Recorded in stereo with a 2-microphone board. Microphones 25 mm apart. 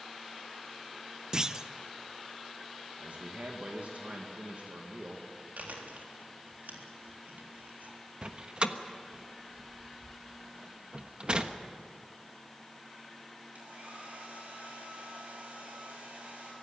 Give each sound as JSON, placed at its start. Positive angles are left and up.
{"t": 1.3, "sound": "a clunk", "side_deg": -25, "distance_m": 0.7}
{"t": 3.0, "sound": "a man speaking", "side_deg": -70, "distance_m": 2.0}
{"t": 5.6, "sound": "chewing", "side_deg": -85, "distance_m": 3.5}
{"t": 8.2, "sound": "a door slam", "side_deg": -35, "distance_m": 1.2}
{"t": 13.6, "sound": "a hair dryer", "side_deg": -55, "distance_m": 6.5}